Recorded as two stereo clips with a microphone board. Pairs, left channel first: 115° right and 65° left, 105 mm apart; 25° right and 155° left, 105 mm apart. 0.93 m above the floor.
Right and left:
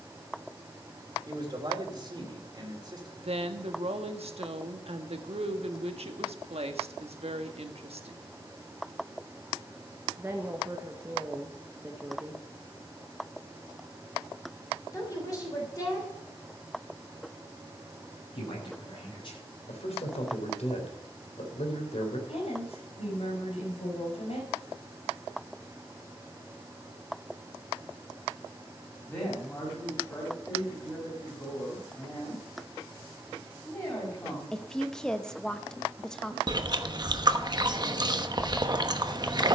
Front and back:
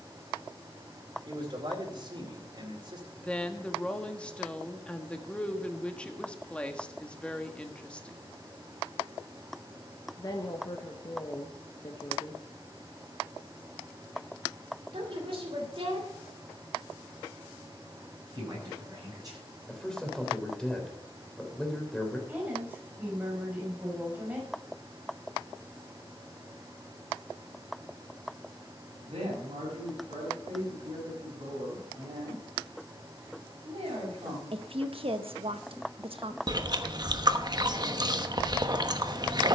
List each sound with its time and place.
1.3 s a man speaking: 115° left, 2.5 m
3.2 s a woman speaking: 55° left, 1.4 m
10.2 s a woman speaking: 10° left, 1.2 m
14.9 s a woman speaking: 170° right, 3.5 m
18.4 s a man speaking: 150° right, 8 m
19.7 s a man speaking: 105° right, 3.5 m
22.3 s a woman speaking: 130° right, 5.5 m
29.0 s a man speaking: straight behind, 5 m
34.5 s a woman speaking: 165° left, 1.0 m
36.5 s chewing: 115° left, 1.0 m